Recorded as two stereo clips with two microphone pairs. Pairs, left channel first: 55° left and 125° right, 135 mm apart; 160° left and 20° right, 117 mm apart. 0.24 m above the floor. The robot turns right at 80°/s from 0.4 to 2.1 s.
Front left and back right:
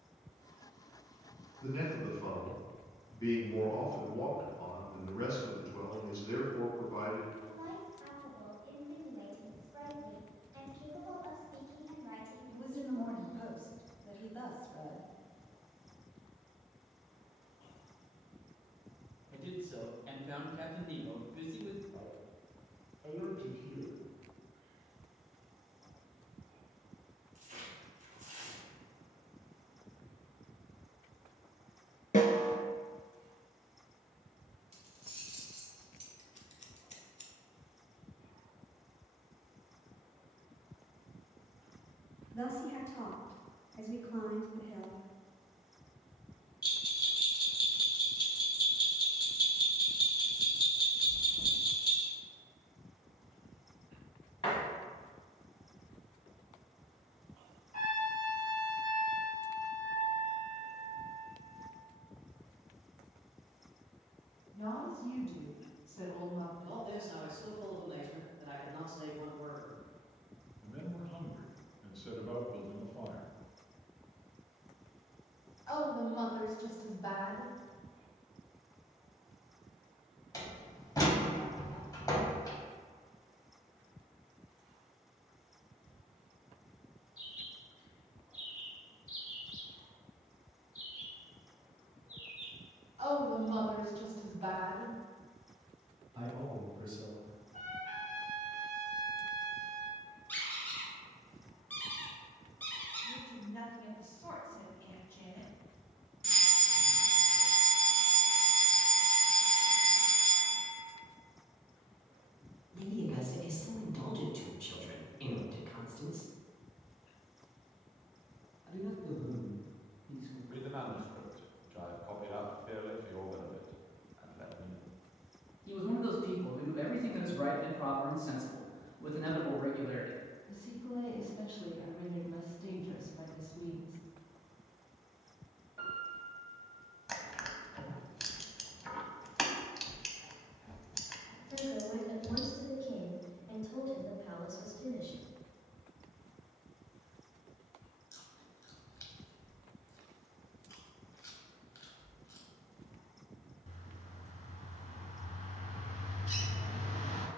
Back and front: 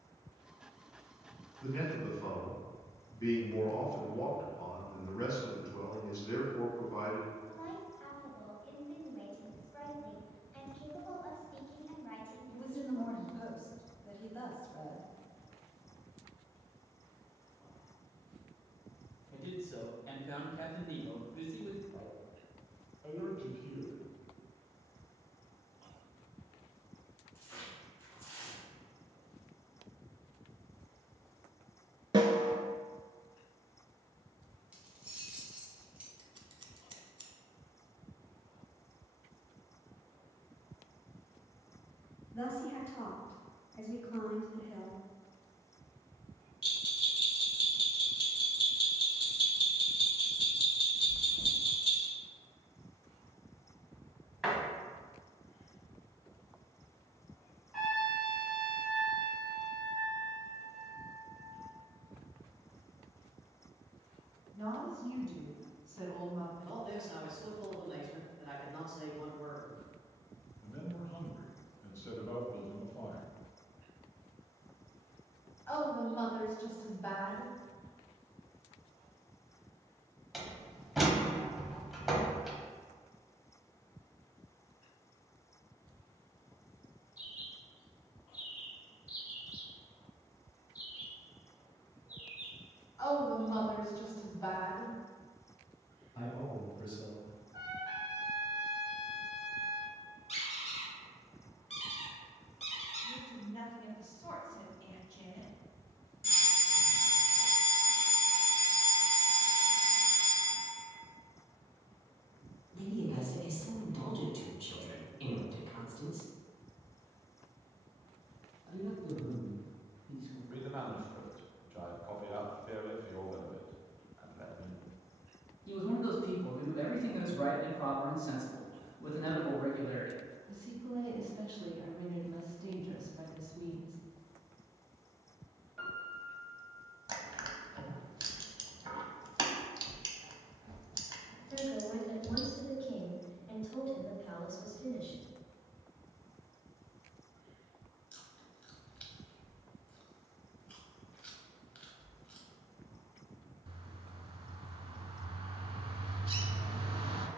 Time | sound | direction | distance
1.6 | a man speaking | 70° left | 1.6 m
7.5 | a woman speaking | 130° right | 1.2 m
12.5 | a woman speaking | 115° left | 0.9 m
19.3 | a man speaking | 175° right | 1.0 m
21.9 | a man speaking | 75° right | 1.1 m
27.4 | tearing paper | 130° right | 1.3 m
32.1 | a snare drum | 30° left | 0.6 m
34.7 | keys jangling | 95° right | 1.1 m
36.2 | scissors | 20° left | 0.6 m
42.3 | a woman speaking | 110° left | 1.3 m
46.6 | a bell | 115° left | 0.8 m
51.1 | chewing | 95° right | 1.8 m
54.4 | a door slam | 70° left | 1.2 m
57.7 | a trumpet | 70° left | 2.0 m
64.5 | a woman speaking | 30° left | 1.9 m
66.6 | a man speaking | 105° right | 2.0 m
70.6 | a man speaking | 145° left | 1.0 m
75.7 | a woman speaking | 100° left | 1.2 m
80.3 | a door slam | 65° left | 1.1 m
87.2 | a bird | 95° right | 1.0 m
93.0 | a woman speaking | 145° right | 1.6 m
96.2 | a man speaking | 170° right | 1.8 m
97.5 | a trumpet | 30° left | 1.1 m
100.3 | a squeak | 135° left | 0.9 m
103.0 | a woman speaking | 125° left | 1.9 m
106.2 | a fire alarm | 145° left | 1.9 m
112.7 | a woman speaking | 140° left | 1.9 m
118.7 | a man speaking | 20° right | 1.5 m
120.5 | a man speaking | 70° right | 1.0 m
125.7 | a man speaking | 115° left | 1.9 m
130.5 | a woman speaking | 15° left | 1.4 m
135.8 | a piano | 110° right | 1.3 m
137.1 | crushing | 40° right | 0.5 m
141.5 | a woman speaking | 95° left | 1.6 m
148.1 | chewing | 95° left | 0.7 m
153.7 | a bird | 20° left | 0.5 m